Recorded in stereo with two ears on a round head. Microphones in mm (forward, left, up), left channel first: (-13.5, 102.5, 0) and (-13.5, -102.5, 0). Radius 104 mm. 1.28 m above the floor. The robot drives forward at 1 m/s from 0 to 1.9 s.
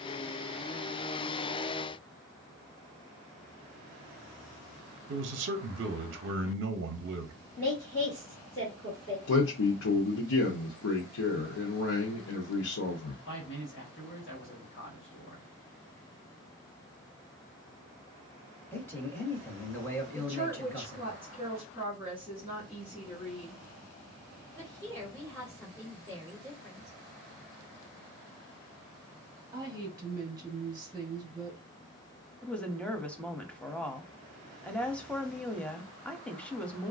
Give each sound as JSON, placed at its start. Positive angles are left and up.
{"t": 5.1, "sound": "a man speaking", "side_deg": -55, "distance_m": 0.6}
{"t": 7.6, "sound": "a woman speaking", "side_deg": 15, "distance_m": 1.8}
{"t": 9.3, "sound": "a man speaking", "side_deg": 70, "distance_m": 0.8}
{"t": 13.3, "sound": "a man speaking", "side_deg": 55, "distance_m": 1.5}
{"t": 18.7, "sound": "a man speaking", "side_deg": 10, "distance_m": 1.4}
{"t": 20.1, "sound": "a woman speaking", "side_deg": -10, "distance_m": 2.5}
{"t": 24.6, "sound": "a woman speaking", "side_deg": 15, "distance_m": 2.5}
{"t": 29.5, "sound": "a woman speaking", "side_deg": -20, "distance_m": 1.5}
{"t": 32.4, "sound": "a woman speaking", "side_deg": 5, "distance_m": 0.5}